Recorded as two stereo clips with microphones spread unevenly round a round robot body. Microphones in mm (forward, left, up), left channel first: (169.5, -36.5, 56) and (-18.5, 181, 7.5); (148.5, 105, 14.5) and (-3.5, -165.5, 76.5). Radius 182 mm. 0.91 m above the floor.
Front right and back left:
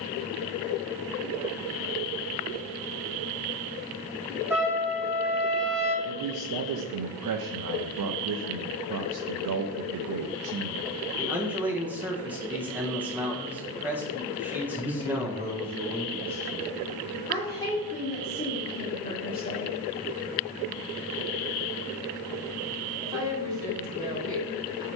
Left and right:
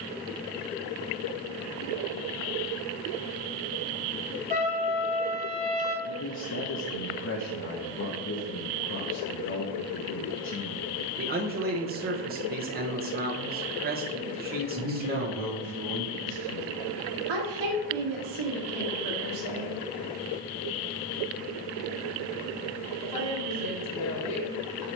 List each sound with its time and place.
4.5 s a trumpet: 45° left, 2 m
6.0 s a man speaking: 110° left, 0.7 m
11.2 s a man speaking: 175° right, 1.0 m
14.7 s a man speaking: 150° right, 2.0 m
17.3 s a woman speaking: 135° right, 1.7 m
23.0 s a woman speaking: 50° left, 3.5 m